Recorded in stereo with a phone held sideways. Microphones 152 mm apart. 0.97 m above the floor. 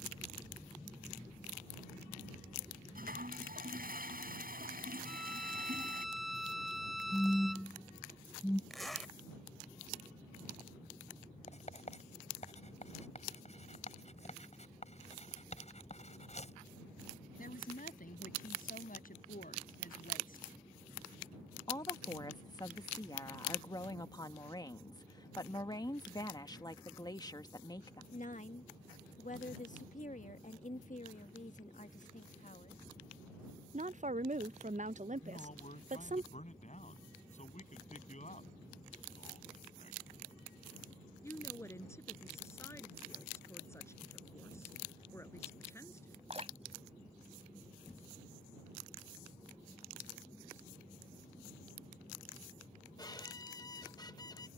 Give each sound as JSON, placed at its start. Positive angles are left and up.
{"t": 3.0, "sound": "a toilet flushing", "side_deg": -75}
{"t": 5.0, "sound": "a violin", "side_deg": 0}
{"t": 7.1, "sound": "a phone buzzing", "side_deg": 5}
{"t": 8.7, "sound": "a zipper", "side_deg": 0}
{"t": 11.5, "sound": "writing", "side_deg": 50}
{"t": 17.4, "sound": "a woman speaking", "side_deg": 65}
{"t": 21.7, "sound": "a woman speaking", "side_deg": 25}
{"t": 28.1, "sound": "a woman speaking", "side_deg": 55}
{"t": 33.7, "sound": "a woman speaking", "side_deg": -55}
{"t": 35.2, "sound": "a man speaking", "side_deg": 50}
{"t": 41.2, "sound": "a woman speaking", "side_deg": 20}
{"t": 46.3, "sound": "dripping", "side_deg": -40}
{"t": 53.0, "sound": "a violin", "side_deg": 25}